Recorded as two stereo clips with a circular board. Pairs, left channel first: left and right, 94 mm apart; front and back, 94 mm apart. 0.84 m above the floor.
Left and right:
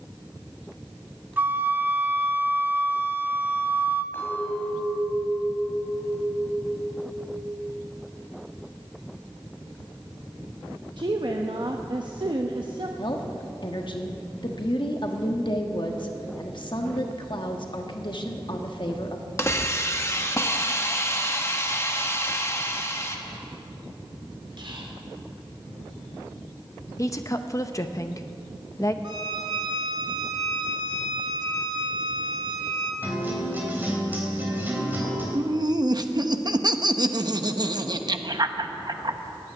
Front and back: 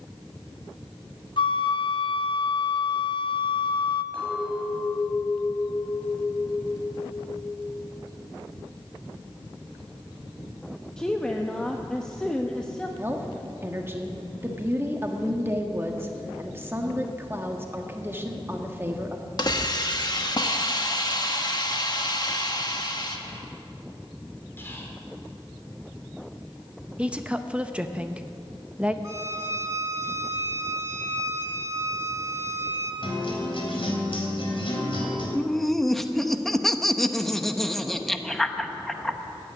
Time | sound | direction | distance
1.4 | a flute | 25° right | 0.6 m
4.1 | a clink | 25° left | 7 m
11.0 | a woman speaking | 80° right | 0.9 m
13.0 | a woman speaking | 115° left | 1.3 m
19.4 | a hiss | 35° left | 1.2 m
24.6 | whispering | 65° right | 3 m
27.0 | a woman speaking | 110° left | 0.7 m
29.0 | a violin | 125° right | 1.7 m
33.0 | a guitar | 20° right | 3 m
35.4 | laughter | 85° right | 0.9 m